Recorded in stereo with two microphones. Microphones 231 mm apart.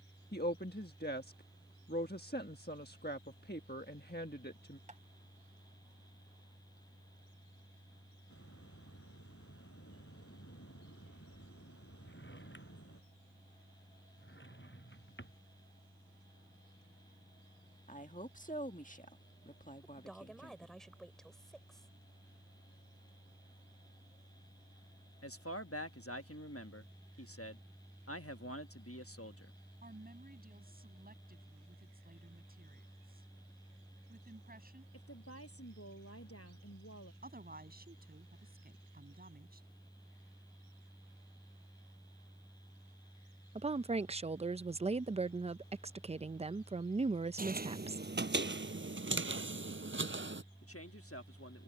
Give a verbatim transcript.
He opened his desk, wrote a sentence on a scrap of paper, and handed it to me. I hope so, Michelle, replied Barbecue Dog am I that I should wait till six. As far back as I can remember, he said, I have wanted to be a soldier. Our memory deals selectively with its later materials. With impression, if the bison bull lie down and wallow, otherwise she too had escaped undamaged. Upon Frank's shoulders was laid the burden of extricating them from numerous mishaps. To change yourself is one that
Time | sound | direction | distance
0.3 | a woman speaking | 45° left (ahead or behind) | ?
4.9 | tapping | 30° right (ahead or behind) | ?
8.3 | a bird | 80° left | ?
12.0 | a drawer | 55° left (ahead or behind) | ?
17.9 | a woman speaking | 35° left (ahead or behind) | ?
19.8 | a woman speaking | centre (ahead or behind) | ?
25.2 | a man speaking | 75° left (ahead or behind) | ?
29.8 | a woman speaking | 40° right (ahead or behind) | ?
34.9 | a woman speaking | 80° left | ?
37.2 | a woman speaking | 40° right (ahead or behind) | ?
43.5 | a woman speaking | 25° right (ahead or behind) | ?
47.4 | footsteps | 40° right (ahead or behind) | ?
50.6 | a man speaking | 75° left (ahead or behind) | ?